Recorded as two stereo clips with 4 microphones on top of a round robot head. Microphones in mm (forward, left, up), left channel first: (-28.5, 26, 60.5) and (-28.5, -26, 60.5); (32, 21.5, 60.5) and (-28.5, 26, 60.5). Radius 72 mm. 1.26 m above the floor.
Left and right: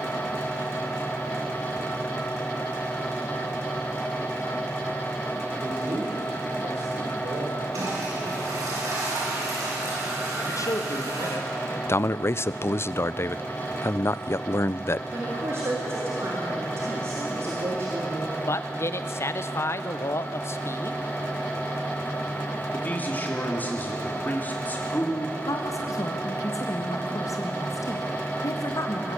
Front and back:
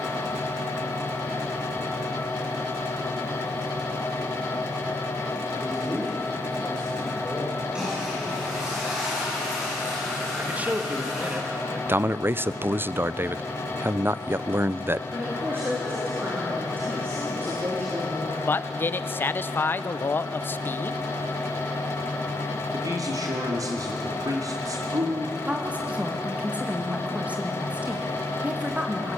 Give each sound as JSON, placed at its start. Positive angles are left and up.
{"t": 5.5, "sound": "a man speaking", "azimuth_deg": -75, "distance_m": 4.0}
{"t": 7.8, "sound": "a toilet flushing", "azimuth_deg": -110, "distance_m": 8.0}
{"t": 10.4, "sound": "a man speaking", "azimuth_deg": 110, "distance_m": 1.9}
{"t": 11.9, "sound": "a man speaking", "azimuth_deg": 125, "distance_m": 0.6}
{"t": 15.1, "sound": "a woman speaking", "azimuth_deg": -130, "distance_m": 3.5}
{"t": 18.5, "sound": "a man speaking", "azimuth_deg": 50, "distance_m": 0.8}
{"t": 22.7, "sound": "a man speaking", "azimuth_deg": 150, "distance_m": 3.0}
{"t": 25.5, "sound": "a woman speaking", "azimuth_deg": 105, "distance_m": 1.9}